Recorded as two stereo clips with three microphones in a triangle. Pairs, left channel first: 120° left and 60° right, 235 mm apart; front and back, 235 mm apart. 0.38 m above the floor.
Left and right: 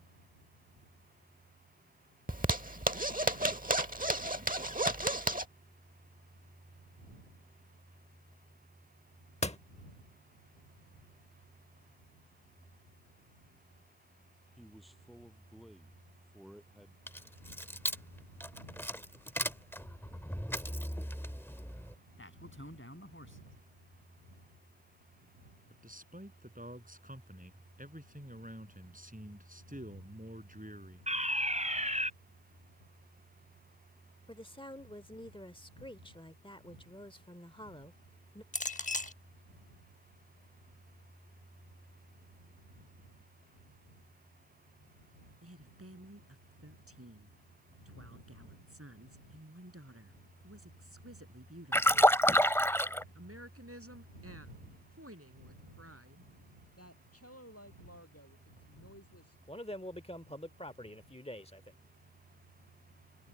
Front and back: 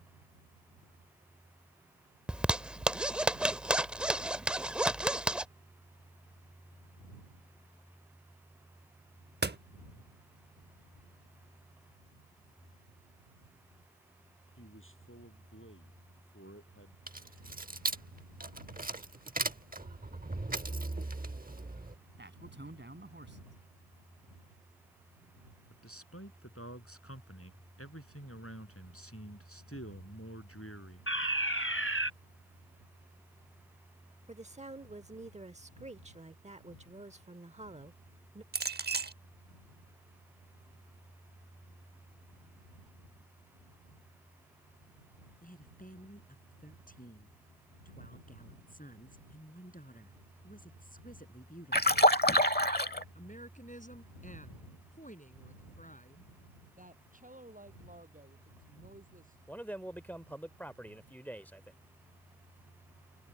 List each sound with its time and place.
2.3 s a zipper: 95° right
9.4 s a door slam: 170° left
14.6 s a man speaking: 30° left
17.1 s keys jangling: 165° right
22.2 s a man speaking: 145° left
25.7 s a man speaking: 5° right
31.1 s a fire alarm: 5° right
34.3 s a woman speaking: 165° left
38.5 s a clink: 160° left
45.4 s a woman speaking: 55° right
51.7 s a splash: 40° left
53.1 s a woman speaking: 55° right
56.8 s a woman speaking: 125° left
59.5 s a man speaking: 75° left